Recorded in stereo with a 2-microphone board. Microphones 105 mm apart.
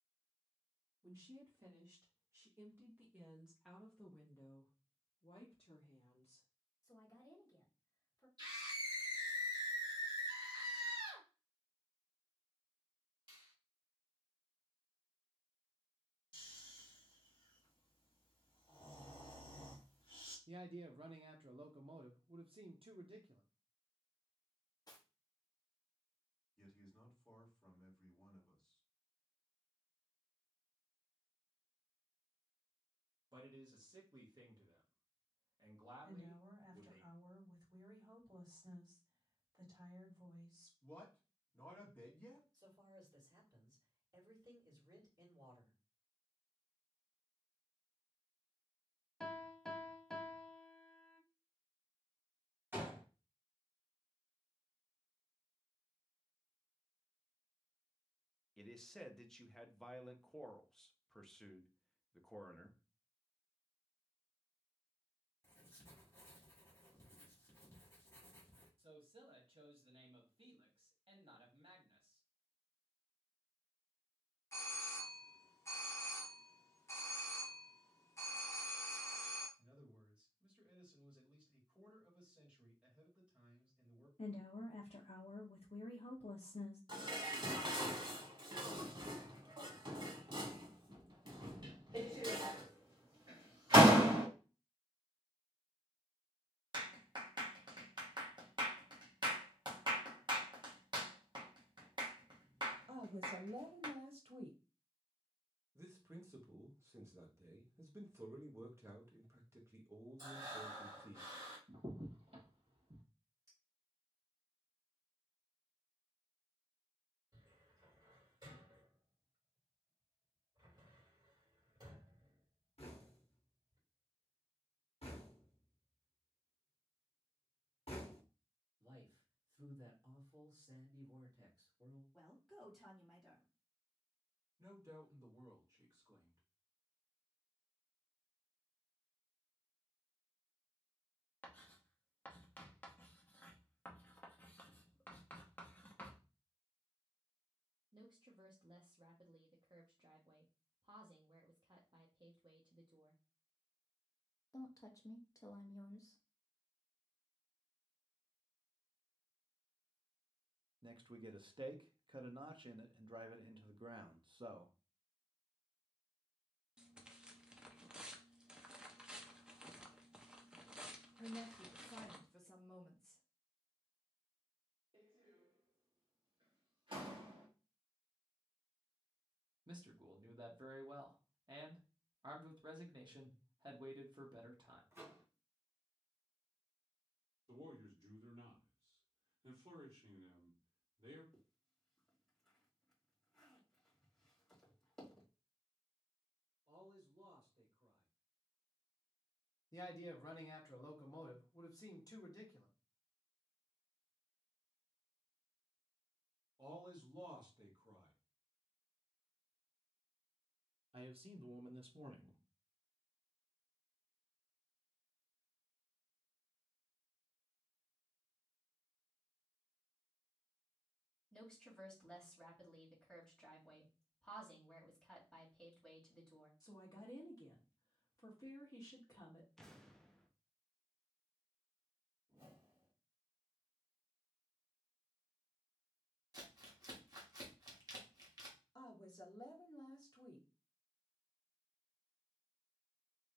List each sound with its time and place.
1.0 s a woman speaking: 35° right (ahead or behind), 1.9 m; by 6.5 s 75° left (ahead or behind), 1.2 m
6.8 s a woman speaking: 35° left (ahead or behind), 1.4 m
8.4 s a scream: 40° right (ahead or behind), 1.7 m
13.3 s a finger snap: 45° right (ahead or behind), 1.9 m
16.3 s snoring: 50° left (ahead or behind), 1.4 m
20.5 s a man speaking: 60° right (ahead or behind), 0.5 m
24.9 s cutlery clinking: 40° left (ahead or behind), 0.9 m
26.6 s a man speaking: 10° left (ahead or behind), 1.9 m
33.3 s a man speaking: 40° right (ahead or behind), 1.5 m
36.0 s a woman speaking: 40° right (ahead or behind), 2.5 m
40.8 s a man speaking: 15° left (ahead or behind), 1.7 m
42.5 s a man speaking: 40° right (ahead or behind), 2.5 m
49.2 s a piano: 5° left (ahead or behind), 0.7 m
52.7 s a gunshot: 20° right (ahead or behind), 2 m
58.6 s a man speaking: 5° left (ahead or behind), 0.6 m
65.4 s writing: 25° left (ahead or behind), 1.6 m
68.8 s a man speaking: 60° right (ahead or behind), 1.4 m
74.5 s a doorbell: 30° left (ahead or behind), 0.6 m
79.6 s a man speaking: 10° right (ahead or behind), 2.0 m
84.2 s a woman speaking: 90° left, 0.5 m
86.9 s dishes clattering: 50° right (ahead or behind), 0.9 m
91.9 s a door slam: 45° right (ahead or behind), 2.5 m
96.7 s a clap: 45° right (ahead or behind), 1.0 m
102.9 s a woman speaking: 65° right (ahead or behind), 1.0 m
105.8 s a man speaking: 25° right (ahead or behind), 1.2 m
110.2 s breathing: 40° right (ahead or behind), 2.5 m
111.7 s a crack: 75° right (ahead or behind), 1.4 m
113.5 s a clink: 30° right (ahead or behind), 2.5 m
117.3 s a cupboard door: 40° right (ahead or behind), 2.5 m
122.8 s knocking: 75° left (ahead or behind), 0.9 m
128.8 s a man speaking: 35° right (ahead or behind), 2 m
132.1 s a woman speaking: centre (ahead or behind), 2 m
134.6 s a woman speaking: 30° right (ahead or behind), 2 m
141.4 s writing: 20° left (ahead or behind), 0.8 m
147.9 s a woman speaking: 45° right (ahead or behind), 0.7 m
154.5 s a woman speaking: 35° left (ahead or behind), 0.8 m
160.8 s a man speaking: 50° right (ahead or behind), 0.6 m
166.8 s tearing paper: 10° right (ahead or behind), 0.6 m
171.2 s a woman speaking: 5° left (ahead or behind), 0.9 m
174.9 s a door slam: 55° right (ahead or behind), 1.5 m
179.7 s a man speaking: 45° right (ahead or behind), 0.8 m
184.9 s a microwave: 25° right (ahead or behind), 1.4 m
187.5 s a man speaking: 65° right (ahead or behind), 1.6 m
191.3 s a zipper: 5° left (ahead or behind), 2.0 m
196.7 s a man speaking: 80° right, 1.6 m
199.7 s a man speaking: 35° left (ahead or behind), 1.3 m
206.6 s a man speaking: 40° right (ahead or behind), 1.3 m
210.9 s a man speaking: 65° right (ahead or behind), 0.8 m
221.3 s a woman speaking: 10° left (ahead or behind), 2 m
226.6 s a woman speaking: 35° left (ahead or behind), 1.2 m
229.6 s an explosion: 5° left (ahead or behind), 0.6 m
232.3 s a whoosh: 30° right (ahead or behind), 1.8 m
236.3 s crumpling: 35° right (ahead or behind), 1.2 m
238.8 s a woman speaking: 40° left (ahead or behind), 1.2 m